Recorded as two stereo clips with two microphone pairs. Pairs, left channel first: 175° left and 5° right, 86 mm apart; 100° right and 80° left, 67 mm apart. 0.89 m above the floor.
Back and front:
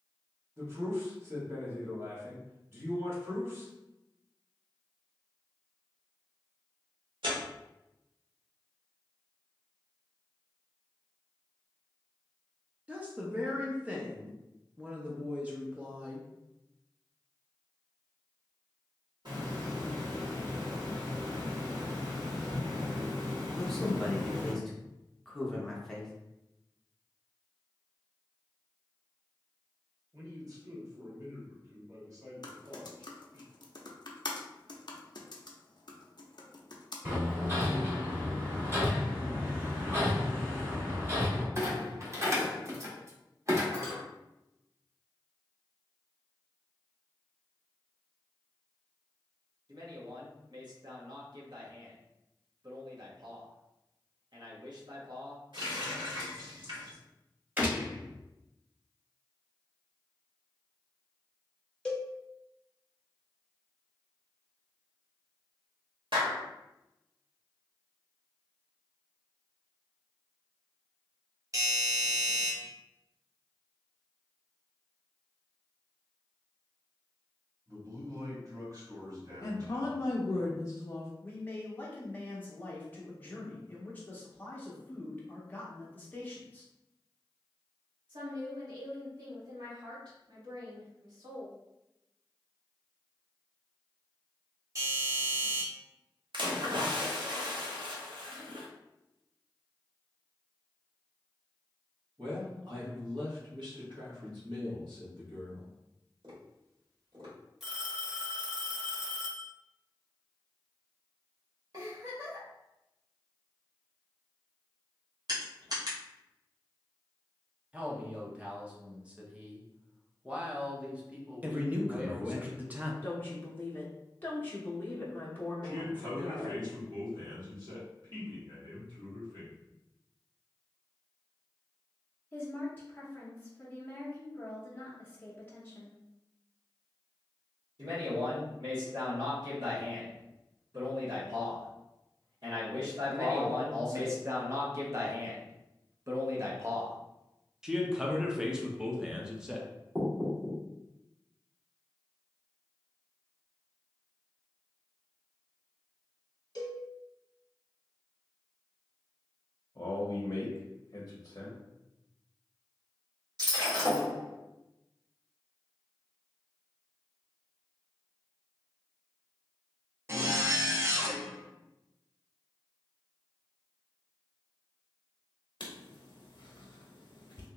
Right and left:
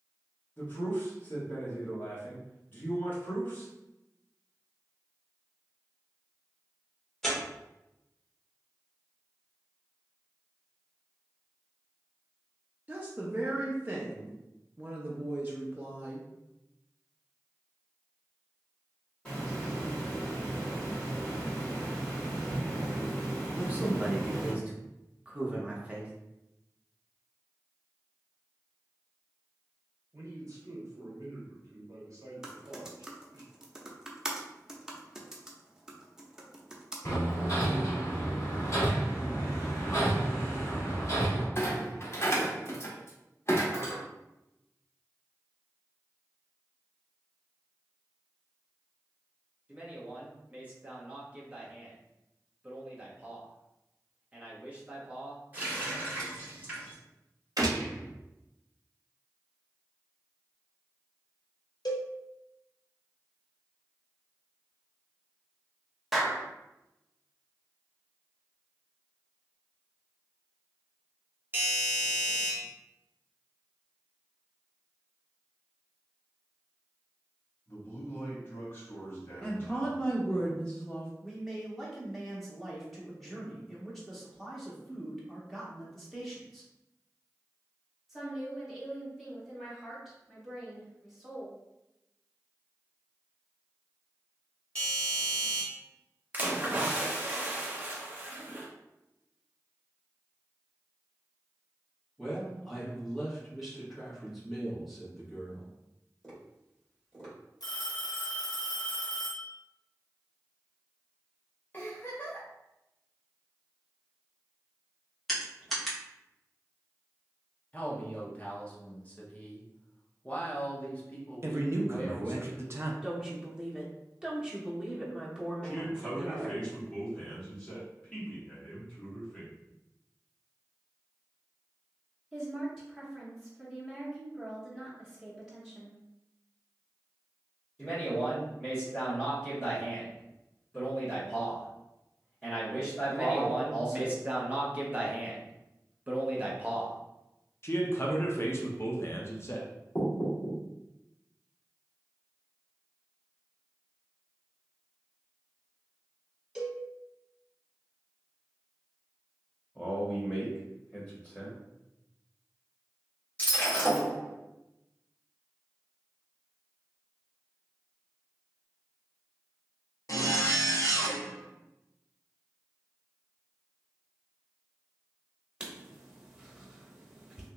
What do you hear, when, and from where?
0.6 s a man speaking: 50° right, 1.4 m
7.2 s tearing paper: 15° right, 1.2 m
12.9 s a woman speaking: 55° left, 0.6 m
19.2 s a hiss: 25° right, 1.9 m
23.5 s a man speaking: 95° left, 0.9 m
30.1 s a man speaking: 45° left, 1.4 m
32.4 s typing on a keyboard: 155° left, 0.5 m
37.0 s hammering: 60° right, 1.7 m
41.5 s a clunk: 55° right, 0.8 m
43.7 s cutlery clinking: 55° right, 1.7 m
49.7 s a man speaking: 15° left, 1.1 m
55.5 s a running tap: 20° left, 2.0 m
57.6 s a gunshot: 65° left, 0.8 m
61.9 s a cowbell: 105° right, 0.6 m
66.1 s a clap: 5° right, 1.1 m
71.5 s a doorbell: 30° left, 1.1 m
77.7 s a man speaking: 45° right, 1.8 m
79.4 s a woman speaking: straight behind, 0.5 m
81.2 s a man speaking: 165° left, 0.8 m
88.1 s a woman speaking: 5° right, 1.7 m
94.8 s a doorbell: 30° right, 1.8 m
96.3 s a splash: 15° left, 0.8 m
102.2 s a man speaking: 5° right, 1.7 m
106.2 s tapping: 20° right, 1.7 m
107.6 s a phone ringing: 90° right, 1.0 m
111.7 s a giggle: 40° right, 1.3 m
115.3 s crushing: 10° right, 1.1 m
117.7 s a man speaking: 55° right, 0.7 m
121.4 s a man speaking: 60° left, 0.6 m
123.0 s a woman speaking: 140° left, 0.9 m
125.6 s a man speaking: 25° right, 1.8 m
132.3 s a woman speaking: 155° left, 0.9 m
137.8 s a man speaking: 15° right, 1.6 m
143.1 s a man speaking: 30° left, 0.8 m
147.6 s a man speaking: 80° right, 0.5 m
149.9 s knocking: 55° right, 1.2 m
156.6 s a cowbell: 155° left, 1.1 m
159.8 s a man speaking: straight behind, 0.8 m
163.4 s breaking glass: 35° right, 1.7 m
170.1 s a zipper: 60° right, 0.6 m
175.6 s writing: 155° left, 0.8 m